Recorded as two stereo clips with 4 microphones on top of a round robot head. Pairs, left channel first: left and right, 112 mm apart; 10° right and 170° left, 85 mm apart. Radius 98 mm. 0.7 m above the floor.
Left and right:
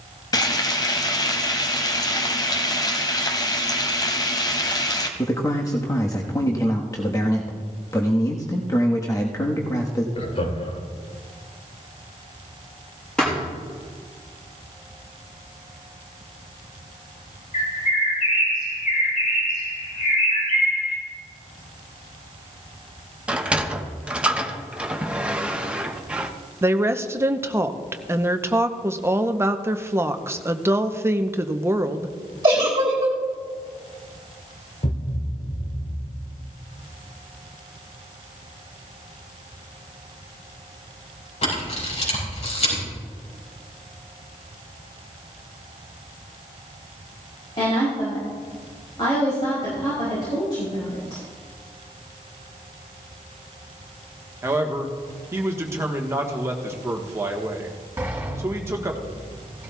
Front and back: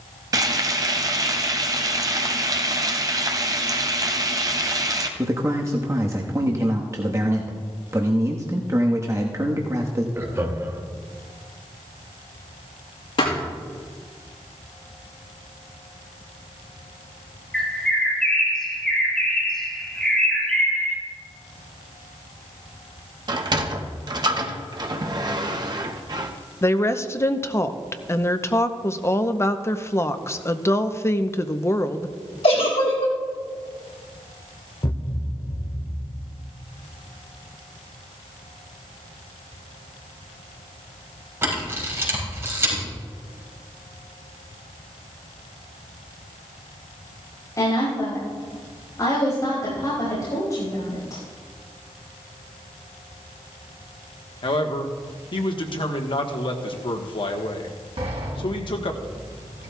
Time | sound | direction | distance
0.3 | frying | 140° left | 0.7 m
5.2 | a man speaking | 135° left | 1.2 m
10.2 | laughter | 115° left | 3 m
13.2 | a thud | 5° left | 5 m
17.5 | a bird | 75° left | 3 m
23.3 | a sliding door | 170° right | 1.1 m
26.6 | a woman speaking | 40° right | 0.7 m
32.4 | a giggle | 30° right | 2.5 m
34.8 | a thud | 50° left | 0.9 m
41.4 | a camera shutter | 110° left | 6 m
47.6 | a woman speaking | 40° left | 5 m
54.4 | a man speaking | 25° right | 1.3 m
58.0 | a sliding door | 160° right | 2.5 m